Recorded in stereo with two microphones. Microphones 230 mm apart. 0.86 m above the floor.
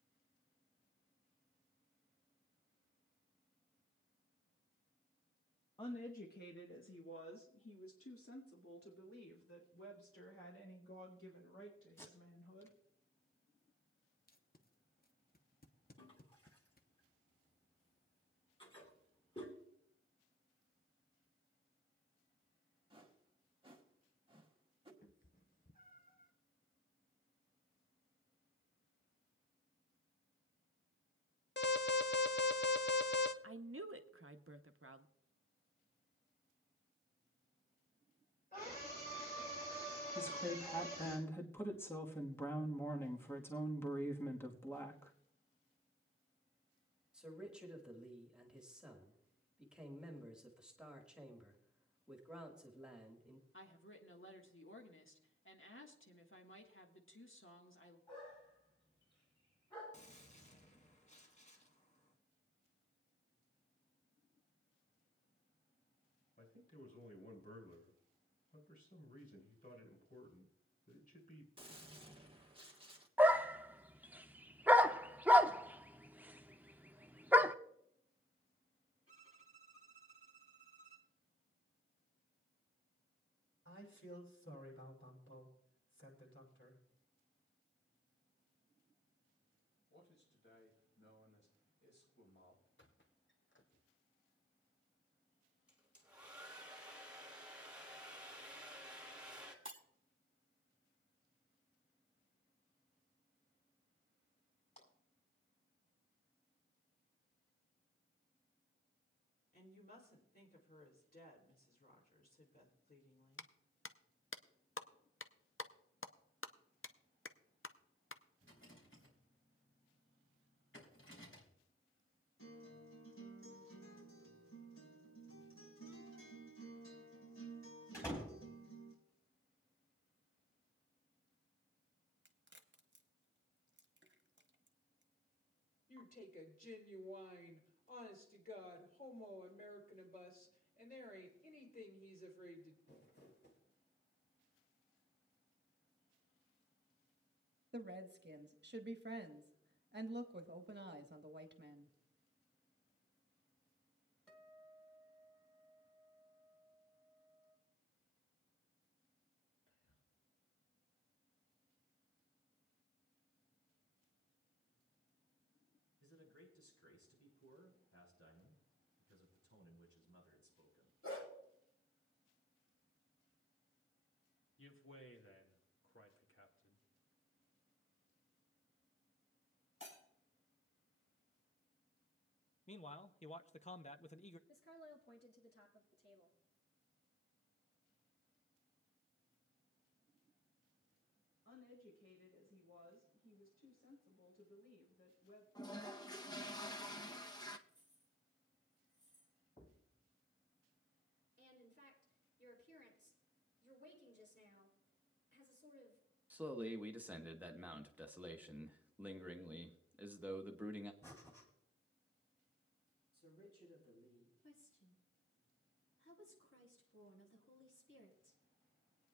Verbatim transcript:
Uneducated as he was, he was too sensible to believe that Webster had any God-given right to his manhood. I knew it, cried Bertha proudly. His crape hat band had put itself in brown mourning for its own bereavement of black. Sir Richard of the Lee and his son became members of the Star Chamber with grants of land in... I have written a letter to the organist and asked him if I might have the two songs I... I think there was only one burglar, but for some reason he thought it important that it should be... I feel sorry about Bumpo, said the doctor. What is today known as Esquimalt? And you mustn't think of her as dead, Missus Rogers, said Beth pleadingly. You take a genuine, honest-to-God, homo-Americanibus, and there ain't anything he's afraid to do. The Redskins should be friends and look with open eyes on the white men. Is it a great disgrace to be poor? Asked Diamond, because of the tone in which his mother had spoken. Give way, then, cried the captain. Meanwhile, he watched the combat with an eager... Miss Carlyle pointed to the top of the table. Uneducated as he was, he was too sensible to believe that Web... And in fact, your appearance, your waking just now, has a sort of... Slowly we descended that mount of desolation, lingeringly, as though the brooding... Sir Richard of the Lee. Question. How was Christ born of the Holy Spirit?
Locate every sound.
5.8 s a woman speaking: 20° left (ahead or behind), 1.0 m; by 12.7 s 65° left (ahead or behind), 5.5 m
12.0 s tape being pulled: 10° left (ahead or behind), 1.6 m
14.3 s tape being pulled: 40° left (ahead or behind), 0.8 m
16.0 s a toilet flushing: 20° left (ahead or behind), 2.5 m
22.9 s a whoosh: 25° right (ahead or behind), 1.8 m
25.0 s a cat meowing: 35° left (ahead or behind), 0.9 m
31.6 s an alarm: 50° left (ahead or behind), 0.6 m
33.4 s a woman speaking: 65° right (ahead or behind), 0.7 m
38.5 s a scream: 40° left (ahead or behind), 3.5 m
40.1 s a woman speaking: 10° left (ahead or behind), 1.3 m
47.1 s a man speaking: 5° right (ahead or behind), 1.6 m
53.5 s a woman speaking: 60° left (ahead or behind), 1.6 m
58.1 s a dog barking: 20° left (ahead or behind), 8.5 m
59.9 s a gunshot: 30° left (ahead or behind), 1.7 m
66.4 s a man speaking: 40° left (ahead or behind), 4 m
71.6 s a gunshot: 25° right (ahead or behind), 1.4 m
73.2 s a dog barking: 5° right (ahead or behind), 0.5 m
79.1 s a violin: 70° left (ahead or behind), 7.5 m
83.7 s a man speaking: 60° left (ahead or behind), 6 m
89.9 s a man speaking: 55° left (ahead or behind), 5.5 m
92.8 s a squeak: 55° left (ahead or behind), 1.7 m
95.7 s a hair dryer: 5° right (ahead or behind), 2 m
99.7 s breaking glass: 60° right (ahead or behind), 1.1 m
104.8 s a clap: 45° left (ahead or behind), 4.5 m
109.5 s a woman speaking: 40° left (ahead or behind), 3 m
113.4 s a clap: 65° left (ahead or behind), 0.6 m
118.4 s a rattle: 55° left (ahead or behind), 3.5 m
122.4 s a guitar: 65° left (ahead or behind), 4.5 m
127.9 s a door slam: 15° left (ahead or behind), 4 m
132.2 s a crack: 50° right (ahead or behind), 1.0 m
135.9 s a woman speaking: 40° left (ahead or behind), 3 m
142.9 s crumpling: 50° left (ahead or behind), 2.5 m
147.7 s a woman speaking: 50° right (ahead or behind), 1.2 m
154.3 s a guitar: 5° left (ahead or behind), 1.7 m
159.7 s whispering: 70° left (ahead or behind), 1.2 m
166.0 s a man speaking: 80° left, 6.5 m
171.0 s a dog barking: 75° left (ahead or behind), 9 m
174.6 s a man speaking: 65° left (ahead or behind), 1.8 m
179.8 s breaking glass: 60° left (ahead or behind), 5 m
182.7 s a man speaking: 30° left (ahead or behind), 0.6 m
184.5 s a woman speaking: 45° left (ahead or behind), 1.5 m
191.4 s a woman speaking: 65° left (ahead or behind), 4.5 m
195.6 s a toilet flushing: 20° left (ahead or behind), 0.7 m
197.7 s keys jangling: 20° left (ahead or behind), 7 m
199.6 s a thud: 25° left (ahead or behind), 3 m
201.4 s a woman speaking: 50° left (ahead or behind), 3 m
206.3 s a man speaking: 5° right (ahead or behind), 1.0 m
211.0 s breathing: 10° left (ahead or behind), 2.5 m
213.1 s a man speaking: 45° left (ahead or behind), 5.5 m
214.4 s a woman speaking: 60° left (ahead or behind), 5 m